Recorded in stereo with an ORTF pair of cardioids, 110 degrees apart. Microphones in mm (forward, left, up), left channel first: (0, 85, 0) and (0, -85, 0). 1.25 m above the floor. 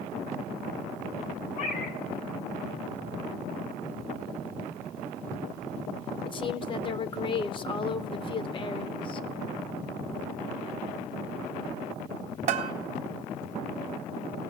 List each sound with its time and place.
1.5 s a cat meowing: 70° left, 2 m
6.2 s a woman speaking: 30° left, 0.6 m
12.5 s a bell: 50° right, 1.0 m